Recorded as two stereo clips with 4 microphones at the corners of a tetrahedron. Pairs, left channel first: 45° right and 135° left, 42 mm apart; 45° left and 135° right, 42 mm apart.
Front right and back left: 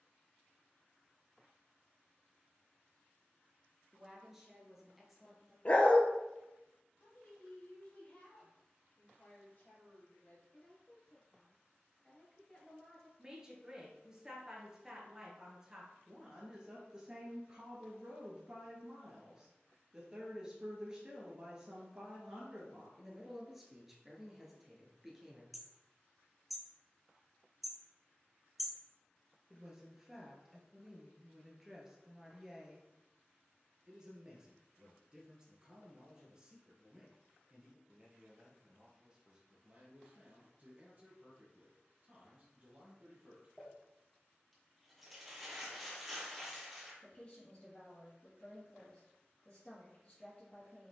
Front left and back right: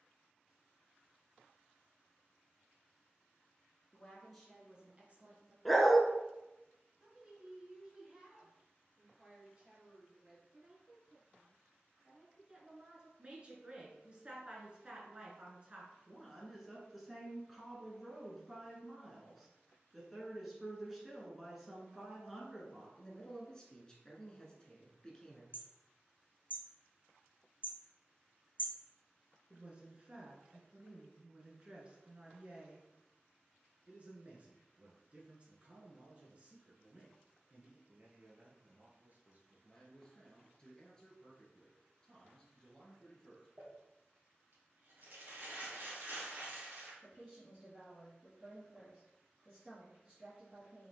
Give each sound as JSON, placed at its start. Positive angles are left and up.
{"t": 3.9, "sound": "a woman speaking", "azimuth_deg": 70, "distance_m": 1.2}
{"t": 5.7, "sound": "a dog barking", "azimuth_deg": -45, "distance_m": 0.7}
{"t": 7.0, "sound": "a woman speaking", "azimuth_deg": -65, "distance_m": 2.0}
{"t": 10.5, "sound": "a woman speaking", "azimuth_deg": -90, "distance_m": 1.2}
{"t": 13.2, "sound": "a woman speaking", "azimuth_deg": -165, "distance_m": 1.3}
{"t": 16.1, "sound": "a woman speaking", "azimuth_deg": 135, "distance_m": 1.1}
{"t": 23.0, "sound": "a man speaking", "azimuth_deg": 65, "distance_m": 1.1}
{"t": 25.5, "sound": "hammering", "azimuth_deg": 50, "distance_m": 0.6}
{"t": 29.5, "sound": "a woman speaking", "azimuth_deg": -150, "distance_m": 1.1}
{"t": 33.9, "sound": "a man speaking", "azimuth_deg": -165, "distance_m": 1.4}
{"t": 37.9, "sound": "a man speaking", "azimuth_deg": -155, "distance_m": 1.6}
{"t": 39.5, "sound": "a man speaking", "azimuth_deg": 105, "distance_m": 1.8}
{"t": 43.6, "sound": "crumpling", "azimuth_deg": -135, "distance_m": 1.8}
{"t": 47.0, "sound": "a woman speaking", "azimuth_deg": -75, "distance_m": 2.0}